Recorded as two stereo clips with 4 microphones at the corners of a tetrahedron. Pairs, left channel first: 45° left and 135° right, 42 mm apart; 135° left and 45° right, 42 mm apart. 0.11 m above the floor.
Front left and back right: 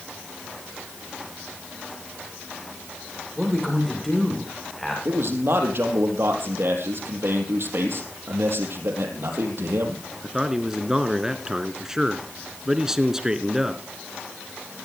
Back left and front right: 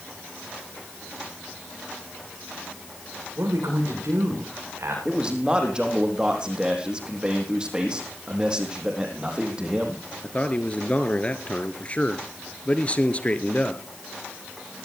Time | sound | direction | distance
3.4 | a man speaking | 45° right | 8.5 m
5.0 | a man speaking | 115° right | 3.5 m
10.2 | a man speaking | 160° left | 1.2 m